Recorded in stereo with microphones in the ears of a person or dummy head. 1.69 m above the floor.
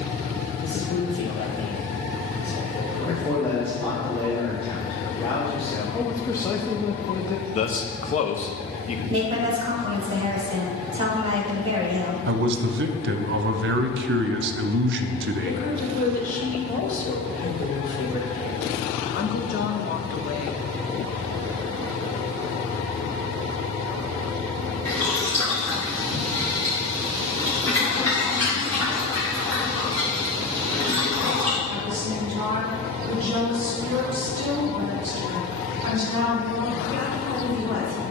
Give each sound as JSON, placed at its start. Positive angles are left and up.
{"t": 0.6, "sound": "a man speaking", "side_deg": 20, "distance_m": 1.3}
{"t": 3.0, "sound": "a man speaking", "side_deg": 15, "distance_m": 2.0}
{"t": 5.9, "sound": "a man speaking", "side_deg": 20, "distance_m": 0.8}
{"t": 7.5, "sound": "a man speaking", "side_deg": 50, "distance_m": 0.9}
{"t": 9.1, "sound": "a woman speaking", "side_deg": -30, "distance_m": 2.0}
{"t": 12.3, "sound": "a man speaking", "side_deg": -70, "distance_m": 0.6}
{"t": 15.4, "sound": "a woman speaking", "side_deg": 45, "distance_m": 1.7}
{"t": 19.1, "sound": "a woman speaking", "side_deg": 65, "distance_m": 1.0}
{"t": 24.9, "sound": "boiling", "side_deg": 15, "distance_m": 2.5}
{"t": 31.7, "sound": "a woman speaking", "side_deg": -35, "distance_m": 2.5}
{"t": 36.9, "sound": "a woman speaking", "side_deg": -10, "distance_m": 3.0}